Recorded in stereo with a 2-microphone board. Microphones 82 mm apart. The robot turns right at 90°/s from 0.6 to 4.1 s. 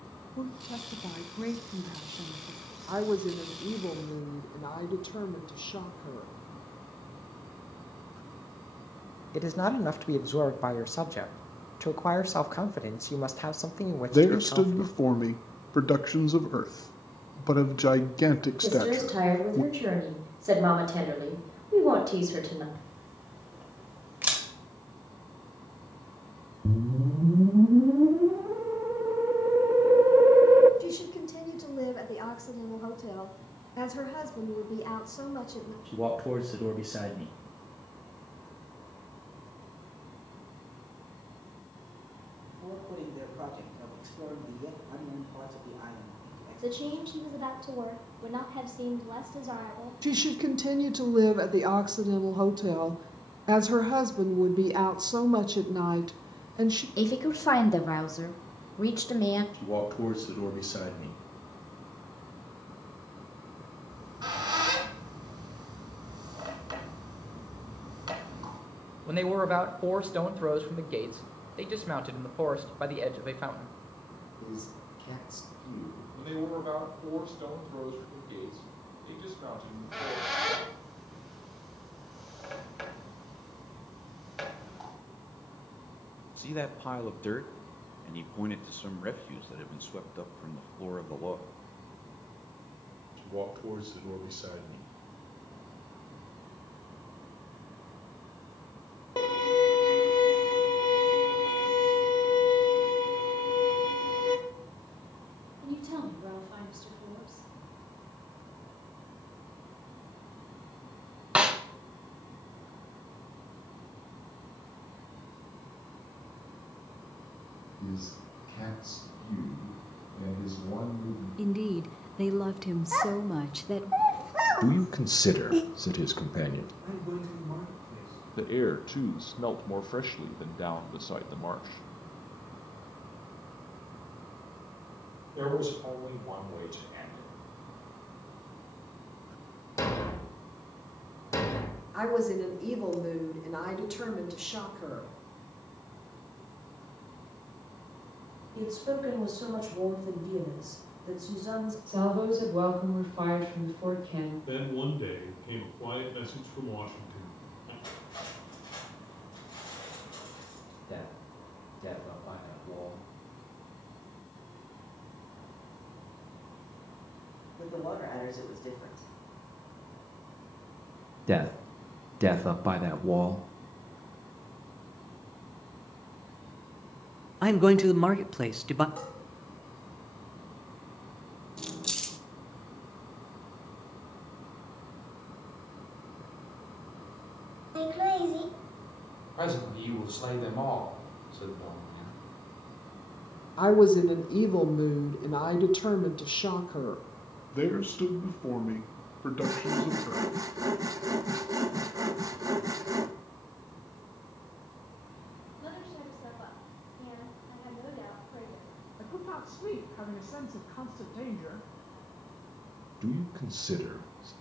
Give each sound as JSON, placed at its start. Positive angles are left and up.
{"t": 0.4, "sound": "a woman speaking", "azimuth_deg": 95, "distance_m": 0.8}
{"t": 2.9, "sound": "a woman speaking", "azimuth_deg": -45, "distance_m": 0.8}
{"t": 9.3, "sound": "a man speaking", "side_deg": 35, "distance_m": 0.6}
{"t": 14.1, "sound": "a man speaking", "side_deg": 50, "distance_m": 0.5}
{"t": 18.6, "sound": "a woman speaking", "side_deg": -45, "distance_m": 3.0}
{"t": 22.8, "sound": "a camera shutter", "side_deg": -25, "distance_m": 1.9}
{"t": 26.6, "sound": "a whoosh", "side_deg": -35, "distance_m": 0.8}
{"t": 30.8, "sound": "a woman speaking", "side_deg": 45, "distance_m": 1.4}
{"t": 35.9, "sound": "a man speaking", "side_deg": -5, "distance_m": 1.3}
{"t": 42.5, "sound": "a man speaking", "side_deg": -55, "distance_m": 3.5}
{"t": 46.6, "sound": "a woman speaking", "side_deg": -70, "distance_m": 2.0}
{"t": 50.0, "sound": "a woman speaking", "side_deg": -55, "distance_m": 0.8}
{"t": 57.0, "sound": "a woman speaking", "side_deg": 45, "distance_m": 1.0}
{"t": 59.5, "sound": "a man speaking", "side_deg": 50, "distance_m": 1.5}
{"t": 63.9, "sound": "a squeak", "side_deg": -65, "distance_m": 2.5}
{"t": 69.1, "sound": "a man speaking", "side_deg": -15, "distance_m": 0.9}
{"t": 74.4, "sound": "a man speaking", "side_deg": 80, "distance_m": 2.5}
{"t": 76.1, "sound": "a man speaking", "side_deg": -75, "distance_m": 2.5}
{"t": 79.6, "sound": "a squeak", "side_deg": 0, "distance_m": 3.0}
{"t": 86.4, "sound": "a man speaking", "side_deg": 20, "distance_m": 0.7}
{"t": 93.2, "sound": "a man speaking", "side_deg": -75, "distance_m": 1.8}
{"t": 99.2, "sound": "a violin", "side_deg": 55, "distance_m": 0.9}
{"t": 105.6, "sound": "a woman speaking", "side_deg": -80, "distance_m": 3.0}
{"t": 111.3, "sound": "a snare drum", "side_deg": -15, "distance_m": 1.2}
{"t": 117.8, "sound": "a man speaking", "side_deg": 70, "distance_m": 7.0}
{"t": 121.4, "sound": "a woman speaking", "side_deg": -5, "distance_m": 0.6}
{"t": 122.9, "sound": "a child speaking", "side_deg": -25, "distance_m": 0.7}
{"t": 124.6, "sound": "a man speaking", "side_deg": 50, "distance_m": 0.7}
{"t": 126.8, "sound": "a man speaking", "side_deg": -55, "distance_m": 5.5}
{"t": 128.4, "sound": "a man speaking", "side_deg": 60, "distance_m": 0.6}
{"t": 135.3, "sound": "a man speaking", "side_deg": -55, "distance_m": 5.5}
{"t": 139.8, "sound": "a thud", "side_deg": 40, "distance_m": 1.0}
{"t": 141.9, "sound": "a woman speaking", "side_deg": -5, "distance_m": 2.5}
{"t": 148.6, "sound": "a woman speaking", "side_deg": -65, "distance_m": 6.0}
{"t": 151.9, "sound": "a woman speaking", "side_deg": -90, "distance_m": 4.0}
{"t": 154.5, "sound": "a man speaking", "side_deg": 85, "distance_m": 3.5}
{"t": 157.8, "sound": "cutlery clinking", "side_deg": 70, "distance_m": 6.0}
{"t": 160.9, "sound": "a man speaking", "side_deg": 60, "distance_m": 5.5}
{"t": 167.6, "sound": "a man speaking", "side_deg": 65, "distance_m": 7.0}
{"t": 171.3, "sound": "a man speaking", "side_deg": -25, "distance_m": 0.8}
{"t": 177.4, "sound": "a man speaking", "side_deg": -5, "distance_m": 0.6}
{"t": 179.0, "sound": "a bell", "side_deg": 20, "distance_m": 4.0}
{"t": 181.6, "sound": "keys jangling", "side_deg": 10, "distance_m": 0.7}
{"t": 187.8, "sound": "laughter", "side_deg": -80, "distance_m": 1.7}
{"t": 189.4, "sound": "a man speaking", "side_deg": 85, "distance_m": 3.0}
{"t": 193.6, "sound": "a woman speaking", "side_deg": 75, "distance_m": 1.0}
{"t": 197.5, "sound": "a man speaking", "side_deg": 25, "distance_m": 1.4}
{"t": 199.4, "sound": "sawing", "side_deg": -45, "distance_m": 0.5}
{"t": 205.6, "sound": "a woman speaking", "side_deg": 65, "distance_m": 6.5}
{"t": 209.0, "sound": "a woman speaking", "side_deg": 40, "distance_m": 1.1}
{"t": 213.0, "sound": "a man speaking", "side_deg": -50, "distance_m": 0.8}